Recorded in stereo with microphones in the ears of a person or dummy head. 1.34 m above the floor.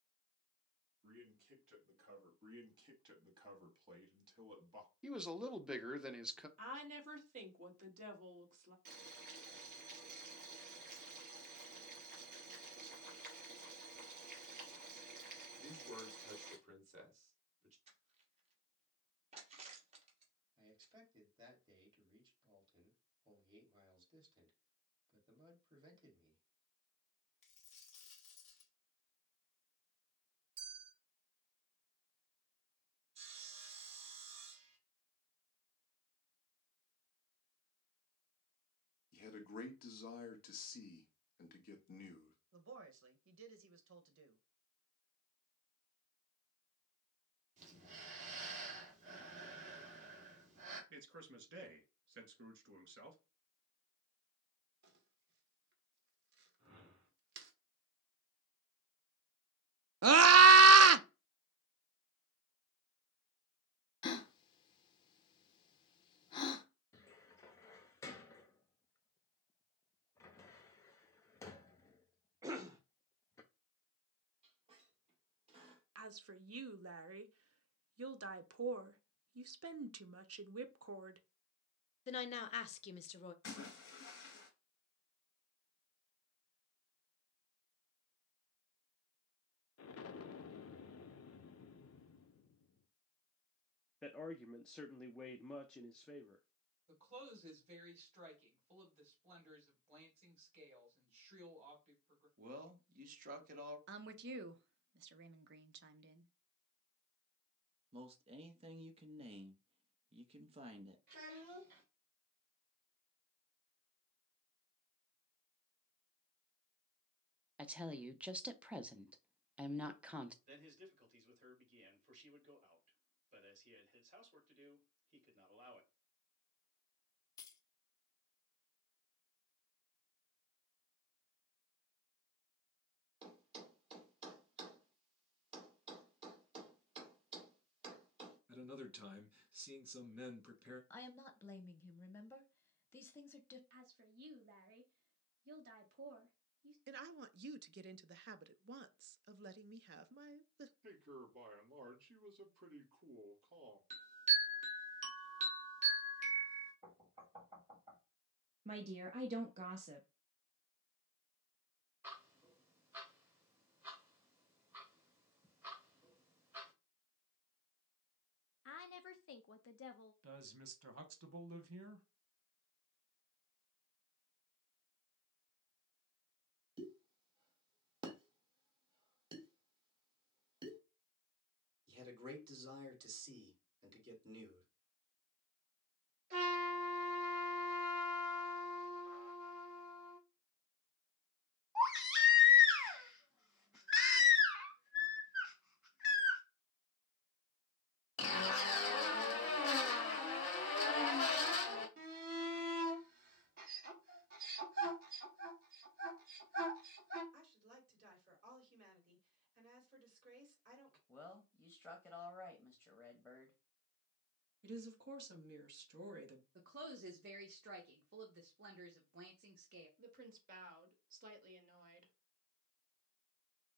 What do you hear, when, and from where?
1.0 s a man speaking: 55° right (ahead or behind), 2.5 m; by 2.3 s 45° right (ahead or behind), 3 m
2.4 s a man speaking: 25° right (ahead or behind), 2 m
5.0 s a man speaking: 5° right (ahead or behind), 0.8 m
6.6 s a woman speaking: 45° right (ahead or behind), 1.8 m
8.8 s boiling: 50° right (ahead or behind), 3 m
15.6 s a man speaking: 45° right (ahead or behind), 2.5 m
17.9 s crushing: 40° right (ahead or behind), 1.8 m
20.6 s a man speaking: 30° right (ahead or behind), 4 m
27.4 s a dropped coin: 40° left (ahead or behind), 1.2 m
30.6 s a bell: 50° right (ahead or behind), 2.5 m
33.1 s sawing: 40° right (ahead or behind), 1.3 m
39.1 s a man speaking: 50° left (ahead or behind), 1.2 m
42.5 s a man speaking: 75° right (ahead or behind), 1.1 m
47.6 s breathing: 45° right (ahead or behind), 2.5 m
50.9 s a man speaking: 65° right (ahead or behind), 2 m
54.8 s crumpling: 60° right (ahead or behind), 1.1 m
56.6 s a whoosh: 30° right (ahead or behind), 2.5 m
60.0 s a scream: 75° right (ahead or behind), 0.5 m
64.0 s a gasp: 25° left (ahead or behind), 0.7 m
66.9 s a cupboard door: 15° left (ahead or behind), 0.5 m
72.4 s a cough: 20° right (ahead or behind), 0.7 m
74.4 s a squeak: 35° right (ahead or behind), 2 m
76.0 s a woman speaking: 70° right (ahead or behind), 0.7 m
82.1 s a woman speaking: 35° left (ahead or behind), 0.7 m
83.4 s a splash: 65° left (ahead or behind), 1.8 m
89.8 s an explosion: 75° left (ahead or behind), 0.7 m
94.0 s a man speaking: 5° left (ahead or behind), 0.6 m
96.9 s a woman speaking: 40° right (ahead or behind), 3 m
102.4 s a man speaking: 50° right (ahead or behind), 1.1 m
103.9 s a woman speaking: 60° right (ahead or behind), 0.8 m
107.9 s a man speaking: 35° right (ahead or behind), 0.6 m
111.1 s a child speaking: 55° right (ahead or behind), 1.6 m
117.6 s a woman speaking: 5° right (ahead or behind), 0.7 m
120.5 s a man speaking: 45° right (ahead or behind), 2.5 m
127.4 s keys jangling: 20° left (ahead or behind), 0.6 m
133.2 s a thud: 35° right (ahead or behind), 2 m
138.5 s a man speaking: 10° right (ahead or behind), 1.6 m
140.9 s a woman speaking: 10° left (ahead or behind), 1.1 m
143.7 s a woman speaking: 55° right (ahead or behind), 0.9 m
146.9 s a woman speaking: 55° right (ahead or behind), 0.5 m
150.8 s a man speaking: 55° right (ahead or behind), 3 m
153.9 s a chime: 40° right (ahead or behind), 1.7 m
156.8 s knocking: 30° right (ahead or behind), 2.5 m
158.7 s a woman speaking: 40° right (ahead or behind), 0.7 m
162.0 s ticking: 10° right (ahead or behind), 0.8 m
168.7 s a woman speaking: 65° left (ahead or behind), 0.6 m
170.2 s a woman speaking: 80° right, 1.1 m
176.8 s a pop: 25° right (ahead or behind), 1.3 m
181.9 s a man speaking: 30° right (ahead or behind), 3.5 m
186.3 s a trumpet: 45° right (ahead or behind), 3.5 m
191.8 s a baby crying: 5° right (ahead or behind), 1.1 m
198.2 s a zipper: 35° left (ahead or behind), 1.6 m
202.0 s a shout: 55° right (ahead or behind), 2.5 m
207.3 s a woman speaking: 50° right (ahead or behind), 4 m
211.1 s a man speaking: 10° left (ahead or behind), 1.3 m
214.6 s a woman speaking: 60° right (ahead or behind), 1.9 m
216.6 s a woman speaking: 60° right (ahead or behind), 1.0 m
220.0 s a woman speaking: 50° right (ahead or behind), 1.6 m